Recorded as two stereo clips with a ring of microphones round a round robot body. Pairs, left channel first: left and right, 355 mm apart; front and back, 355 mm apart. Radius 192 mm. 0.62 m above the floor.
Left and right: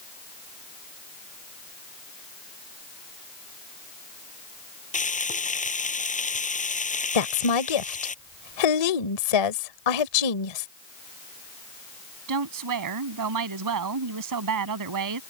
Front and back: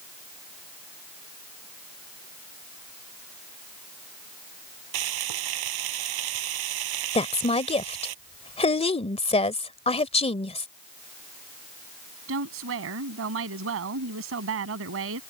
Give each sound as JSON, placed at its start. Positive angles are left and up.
{"t": 4.9, "sound": "frying", "azimuth_deg": 160}
{"t": 7.2, "sound": "a woman speaking", "azimuth_deg": 75}
{"t": 12.3, "sound": "a woman speaking", "azimuth_deg": -120}